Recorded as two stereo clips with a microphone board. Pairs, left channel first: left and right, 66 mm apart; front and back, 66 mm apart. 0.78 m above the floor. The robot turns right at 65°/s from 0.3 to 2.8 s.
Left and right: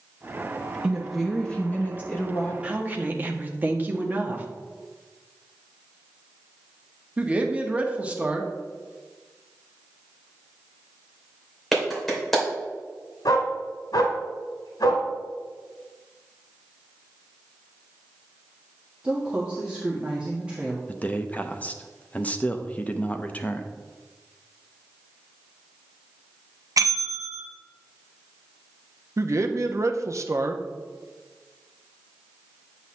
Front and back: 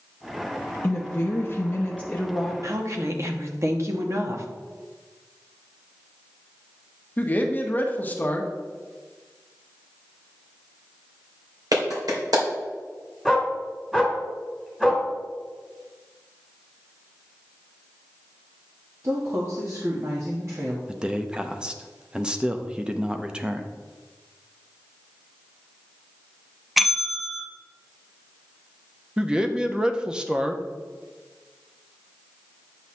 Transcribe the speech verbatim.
In a very few minutes, it arrived. How can I ever thank you enough? You gave me a dreadful start. Still closely scrutinizing the trail. The day passed, and still he did not return. You gave me a dreadful start.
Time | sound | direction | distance
0.8 | a woman speaking | 20° right | 0.8 m
2.6 | a woman speaking | 160° right | 1.1 m
7.2 | a man speaking | 40° right | 1.0 m
11.7 | a clap | 175° left | 3 m
13.2 | a dog barking | 95° left | 2 m
19.0 | a woman speaking | 160° right | 1.4 m
20.9 | a man speaking | 125° left | 0.6 m
26.8 | a bell | 95° right | 0.6 m
29.2 | a man speaking | 110° right | 0.7 m